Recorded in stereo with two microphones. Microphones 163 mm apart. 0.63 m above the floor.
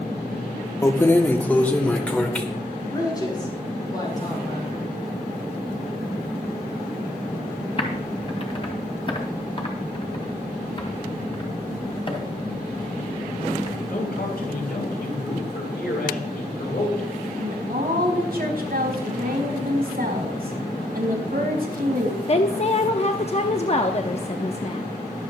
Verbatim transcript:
Opening and closing my car key. All the church bells rang of themselves, and the birds came in. Then say I don't have the time as well, better said Miss Mac.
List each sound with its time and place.
0.8 s keys jangling: 15° left (ahead or behind), 0.6 m; by 2.5 s 5° left (ahead or behind), 1.5 m
2.9 s a man speaking: 25° left (ahead or behind), 5 m
7.8 s typing on a keyboard: 35° left (ahead or behind), 2.5 m
13.9 s a man speaking: 80° left, 7 m
17.4 s a woman speaking: 65° right (ahead or behind), 3.5 m
22.3 s a woman speaking: 40° left (ahead or behind), 0.7 m